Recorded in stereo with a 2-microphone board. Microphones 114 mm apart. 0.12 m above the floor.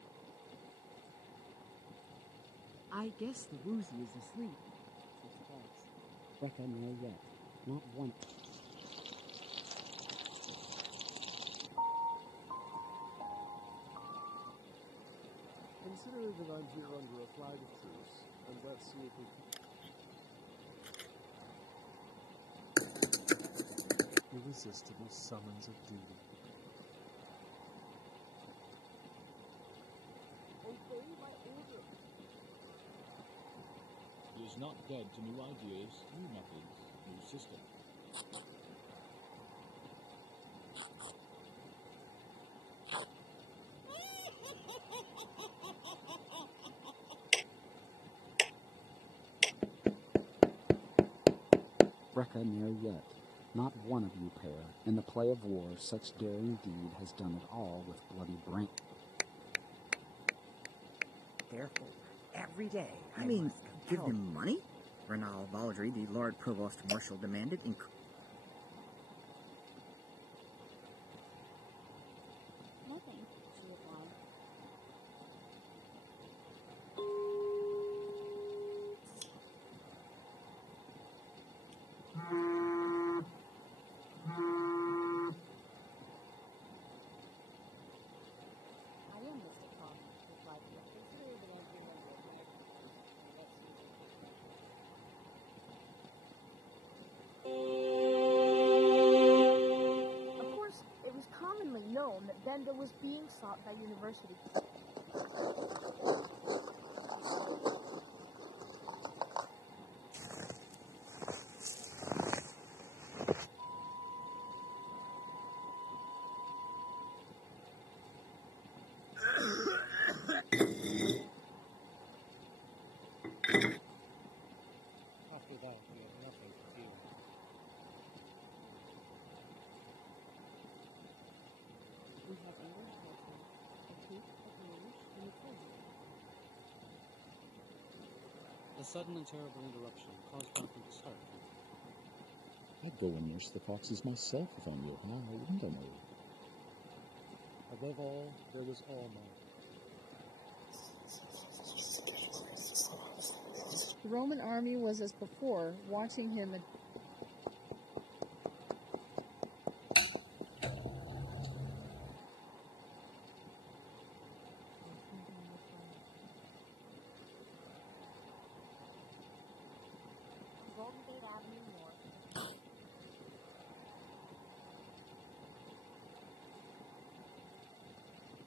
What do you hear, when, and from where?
2.9 s a woman speaking: 20° right (ahead or behind); by 5.9 s 10° left (ahead or behind)
6.4 s a man speaking: 55° right (ahead or behind)
8.2 s frying: 55° right (ahead or behind)
11.8 s a piano: 45° right (ahead or behind)
15.8 s a man speaking: 30° right (ahead or behind)
19.5 s a camera shutter: 10° right (ahead or behind)
22.8 s typing on a keyboard: 35° left (ahead or behind)
24.3 s a man speaking: 30° right (ahead or behind)
30.6 s a woman speaking: 45° right (ahead or behind)
34.4 s a man speaking: 60° right (ahead or behind)
38.1 s tearing paper: 45° right (ahead or behind)
43.9 s laughter: 50° left (ahead or behind)
47.3 s ticking: centre (ahead or behind)
49.6 s hammering: centre (ahead or behind)
52.1 s a man speaking: 5° left (ahead or behind)
58.8 s a clap: 10° right (ahead or behind)
61.5 s a woman speaking: 15° right (ahead or behind)
63.2 s a man speaking: 20° right (ahead or behind)
66.9 s dripping: 30° right (ahead or behind)
72.8 s a woman speaking: 50° right (ahead or behind)
77.0 s a clink: 35° left (ahead or behind)
79.1 s a pop: 85° right
82.1 s a phone buzzing: 30° left (ahead or behind)
89.1 s a woman speaking: 45° right (ahead or behind)
90.9 s a man speaking: 85° right
97.5 s a violin: 65° right (ahead or behind)
100.4 s a woman speaking: 30° right (ahead or behind)
104.5 s dishes clattering: 40° right (ahead or behind)
110.1 s footsteps: 25° right (ahead or behind); by 113.5 s 20° right (ahead or behind)
113.6 s a flute: 55° right (ahead or behind)
119.2 s a cough: 30° right (ahead or behind)
120.5 s dishes clattering: 10° left (ahead or behind)
125.3 s a man speaking: 80° right
132.3 s a woman speaking: 65° right (ahead or behind)
138.8 s a man speaking: 5° right (ahead or behind)
140.4 s tape being pulled: 55° right (ahead or behind)
142.8 s a man speaking: 55° right (ahead or behind)
147.7 s a man speaking: 45° right (ahead or behind)
150.7 s whispering: 35° left (ahead or behind)
154.0 s a woman speaking: 30° right (ahead or behind)
156.7 s hammering: 75° right (ahead or behind)
159.9 s a sliding door: 50° left (ahead or behind)
164.8 s a woman speaking: 60° right (ahead or behind)
170.6 s a woman speaking: 40° right (ahead or behind)
172.3 s a hiss: 55° left (ahead or behind)